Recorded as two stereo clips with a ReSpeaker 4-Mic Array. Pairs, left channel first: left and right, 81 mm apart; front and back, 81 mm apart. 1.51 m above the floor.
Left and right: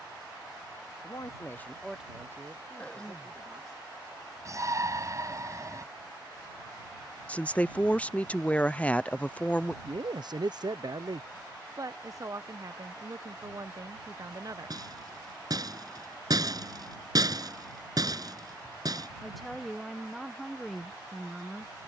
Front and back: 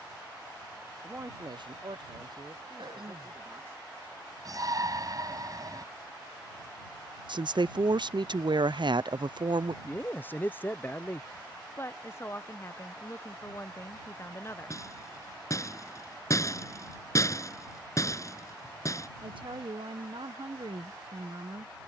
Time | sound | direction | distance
1.0 | a man speaking | 125° left | ?
2.8 | throat clearing | 170° left | ?
4.5 | a shout | 140° right | ?
7.3 | a woman speaking | 165° left | ?
9.8 | a man speaking | 65° right | ?
11.8 | a woman speaking | 55° right | ?
14.7 | a rattle | 50° right | ?
19.2 | a woman speaking | straight behind | ?